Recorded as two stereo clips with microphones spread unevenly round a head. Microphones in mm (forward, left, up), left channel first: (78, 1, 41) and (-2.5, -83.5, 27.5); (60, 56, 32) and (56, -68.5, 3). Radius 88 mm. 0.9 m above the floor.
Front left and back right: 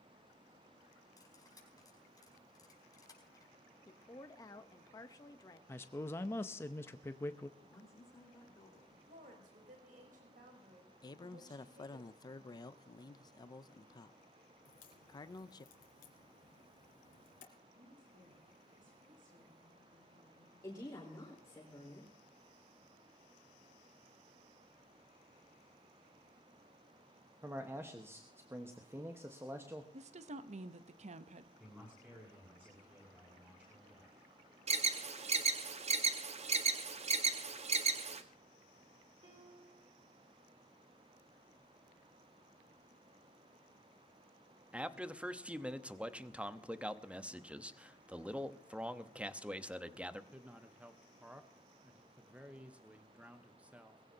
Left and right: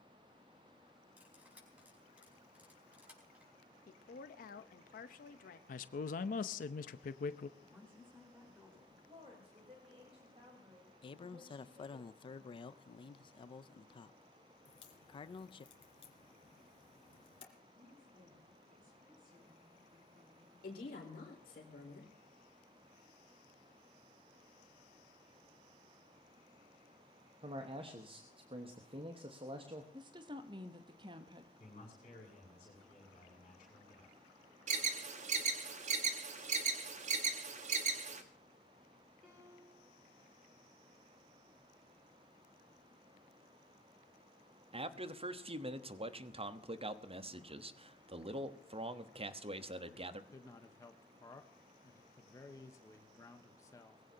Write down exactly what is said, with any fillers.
He poured out and partially drank. I suppose I must, said Mister Pickwick. Abram set a foot on the third rail and leaned his elbows on the top. Cardinal Chip. Indeed I'm not, said Bernard. From our ashes springs the phoenix of celestial. This does not mean that the camp had... We must carry him as if he had died a natural death. After the first few minutes of watching Tom click out the messages, the little throng of castaways that had gathered could not have helped Park, and could very easily drowned himself.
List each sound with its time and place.
1.2 s cutlery clinking: 10° right, 5 m
3.9 s a woman speaking: 110° left, 0.8 m
5.7 s a man speaking: 120° left, 0.6 m
7.6 s a woman speaking: 20° right, 4.5 m
9.1 s a woman speaking: 150° right, 4 m
11.0 s a man speaking: 60° left, 0.6 m
14.7 s a crack: 50° left, 3 m
17.8 s a woman speaking: 140° right, 9.5 m
20.6 s a woman speaking: 120° left, 4 m
27.4 s a man speaking: 70° right, 1.3 m
29.9 s a woman speaking: 145° right, 0.8 m
31.6 s a man speaking: 145° left, 8 m
34.7 s an alarm: 115° right, 1.3 m
39.2 s a piano: 175° left, 3 m
44.7 s a man speaking: 55° right, 1.0 m
50.3 s a man speaking: 160° left, 0.9 m